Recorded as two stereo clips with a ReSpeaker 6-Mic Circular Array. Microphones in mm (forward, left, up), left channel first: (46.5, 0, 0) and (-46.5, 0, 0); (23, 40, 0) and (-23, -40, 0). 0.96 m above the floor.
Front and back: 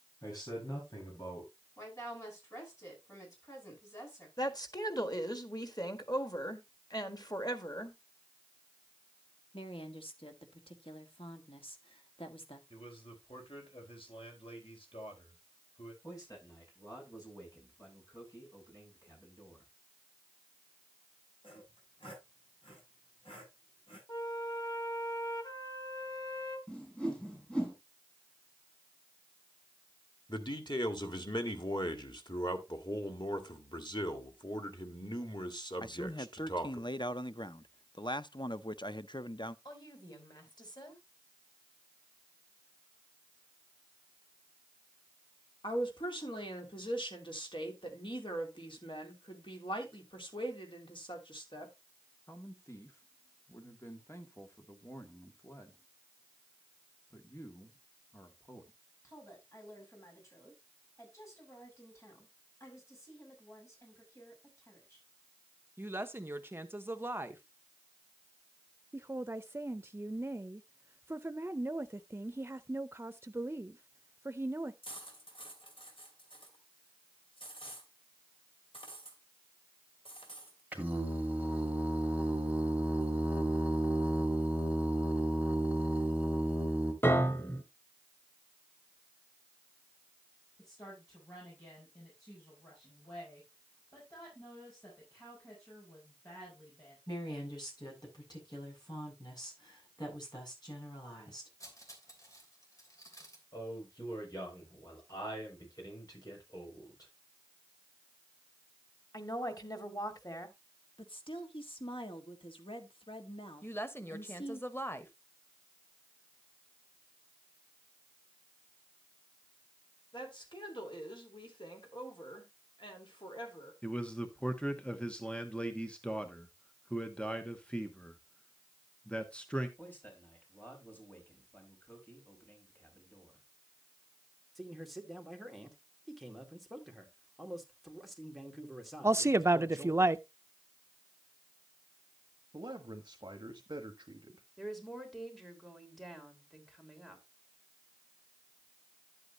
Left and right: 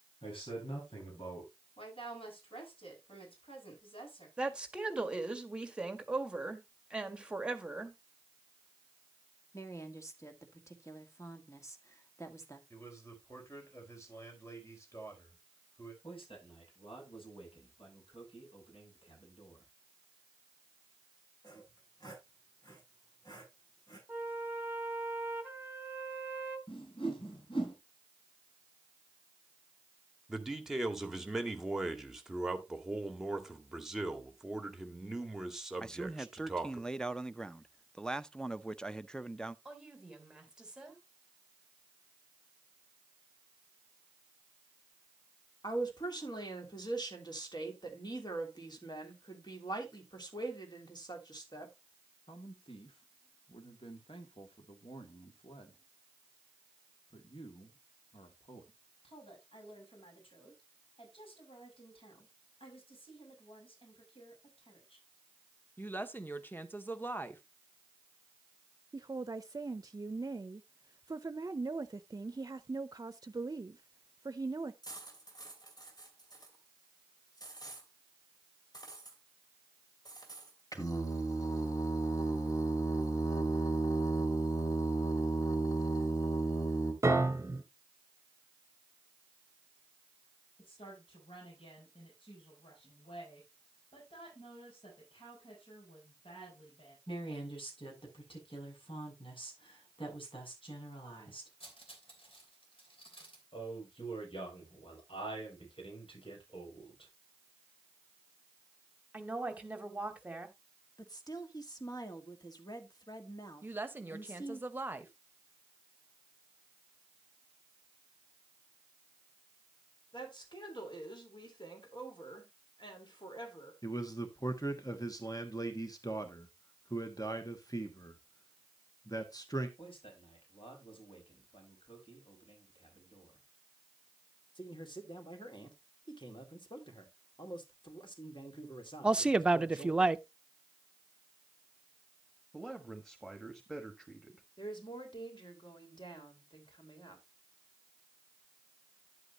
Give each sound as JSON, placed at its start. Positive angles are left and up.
{"t": 0.2, "sound": "a man speaking", "azimuth_deg": 50, "distance_m": 5.0}
{"t": 1.8, "sound": "a woman speaking", "azimuth_deg": 55, "distance_m": 8.5}
{"t": 4.4, "sound": "a woman speaking", "azimuth_deg": -40, "distance_m": 1.6}
{"t": 9.5, "sound": "a woman speaking", "azimuth_deg": 5, "distance_m": 1.8}
{"t": 12.7, "sound": "a man speaking", "azimuth_deg": 0, "distance_m": 4.5}
{"t": 16.0, "sound": "a man speaking", "azimuth_deg": 50, "distance_m": 8.0}
{"t": 21.4, "sound": "sawing", "azimuth_deg": 20, "distance_m": 8.0}
{"t": 24.1, "sound": "a flute", "azimuth_deg": -50, "distance_m": 2.0}
{"t": 26.7, "sound": "a whoosh", "azimuth_deg": 80, "distance_m": 5.0}
{"t": 30.3, "sound": "a man speaking", "azimuth_deg": -35, "distance_m": 1.8}
{"t": 35.8, "sound": "a man speaking", "azimuth_deg": -20, "distance_m": 0.6}
{"t": 39.6, "sound": "a woman speaking", "azimuth_deg": -40, "distance_m": 3.0}
{"t": 45.6, "sound": "a woman speaking", "azimuth_deg": 20, "distance_m": 3.0}
{"t": 52.3, "sound": "a man speaking", "azimuth_deg": 60, "distance_m": 2.0}
{"t": 59.0, "sound": "a woman speaking", "azimuth_deg": 60, "distance_m": 6.5}
{"t": 65.8, "sound": "a woman speaking", "azimuth_deg": 120, "distance_m": 1.1}
{"t": 68.9, "sound": "a woman speaking", "azimuth_deg": -130, "distance_m": 0.5}
{"t": 74.8, "sound": "cutlery clinking", "azimuth_deg": 15, "distance_m": 2.5}
{"t": 80.7, "sound": "singing", "azimuth_deg": 110, "distance_m": 2.0}
{"t": 87.0, "sound": "a piano", "azimuth_deg": -65, "distance_m": 1.7}
{"t": 90.6, "sound": "a woman speaking", "azimuth_deg": 50, "distance_m": 6.0}
{"t": 97.1, "sound": "a woman speaking", "azimuth_deg": 40, "distance_m": 7.5}
{"t": 101.6, "sound": "cutlery clinking", "azimuth_deg": 55, "distance_m": 3.0}
{"t": 103.5, "sound": "a man speaking", "azimuth_deg": 45, "distance_m": 6.5}
{"t": 109.1, "sound": "a woman speaking", "azimuth_deg": -45, "distance_m": 2.0}
{"t": 111.0, "sound": "a woman speaking", "azimuth_deg": 15, "distance_m": 1.6}
{"t": 113.6, "sound": "a woman speaking", "azimuth_deg": -60, "distance_m": 1.2}
{"t": 120.1, "sound": "a woman speaking", "azimuth_deg": 30, "distance_m": 4.0}
{"t": 123.8, "sound": "a man speaking", "azimuth_deg": 70, "distance_m": 1.1}
{"t": 129.8, "sound": "a man speaking", "azimuth_deg": 70, "distance_m": 4.5}
{"t": 134.6, "sound": "a man speaking", "azimuth_deg": 90, "distance_m": 2.5}
{"t": 139.0, "sound": "a man speaking", "azimuth_deg": 170, "distance_m": 0.5}
{"t": 142.5, "sound": "a man speaking", "azimuth_deg": 145, "distance_m": 1.3}
{"t": 144.6, "sound": "a woman speaking", "azimuth_deg": 90, "distance_m": 3.0}